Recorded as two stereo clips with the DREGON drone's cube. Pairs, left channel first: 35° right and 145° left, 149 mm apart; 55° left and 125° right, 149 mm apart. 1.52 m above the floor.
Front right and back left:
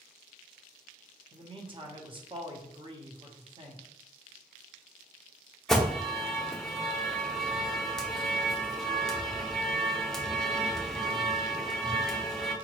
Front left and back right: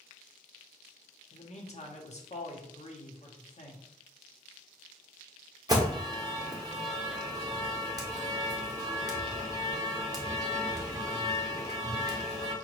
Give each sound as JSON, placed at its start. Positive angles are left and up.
{"t": 1.3, "sound": "a man speaking", "azimuth_deg": 90, "distance_m": 0.9}
{"t": 5.7, "sound": "an alarm", "azimuth_deg": -115, "distance_m": 0.7}